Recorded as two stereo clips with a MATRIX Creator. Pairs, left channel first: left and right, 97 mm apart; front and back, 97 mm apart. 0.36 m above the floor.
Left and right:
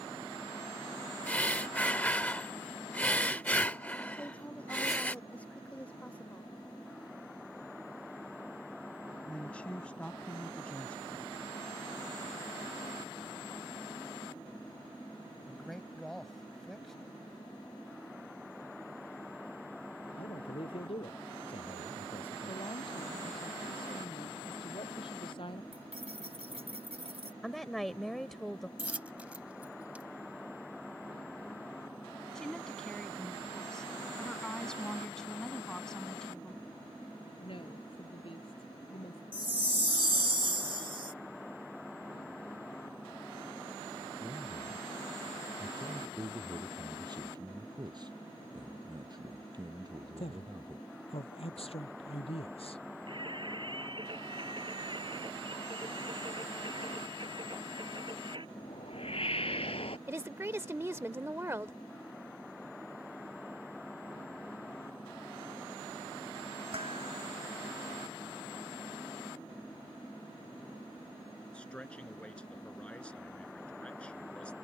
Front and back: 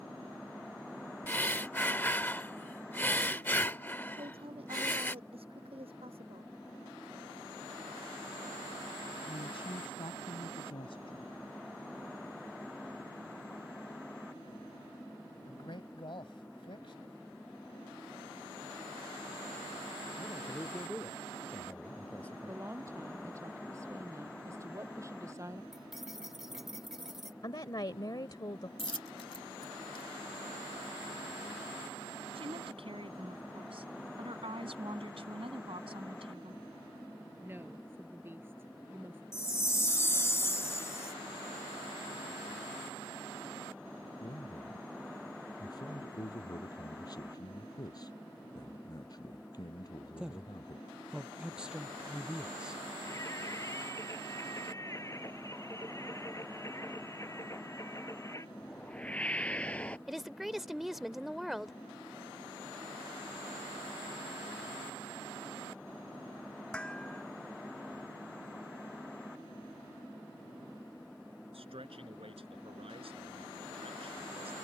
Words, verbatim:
Golf fixed. I don't believe he'll do it. The long-term as to what he should decide. On that night, Mary told the... She didn't have to carry the notebooks, but her eyes wandered to another box on the table. No, said the beast. You must... overheard a conversation like this. Well, naturally, Kim told her all about it. Of abstract ideas. It is the greatest amusement in the world. Stretching away to the horizon.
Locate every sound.
1.3 s breathing: 35° left
4.2 s a woman speaking: 165° left
9.3 s a woman speaking: 15° left
15.5 s a man speaking: 5° left
20.2 s a man speaking: 75° left
22.5 s a woman speaking: 120° left
25.7 s cutlery clinking: 95° right
27.4 s a woman speaking: 5° left
28.8 s a dropped coin: 15° right
32.4 s a woman speaking: 175° left
37.4 s a woman speaking: 115° left
39.3 s a chime: 60° right
44.2 s a man speaking: 45° right
50.2 s a man speaking: 100° left
53.1 s singing: 60° right
58.6 s a whoosh: 75° left
60.1 s a woman speaking: 95° right
66.7 s dishes clattering: 80° right
71.5 s a man speaking: 170° left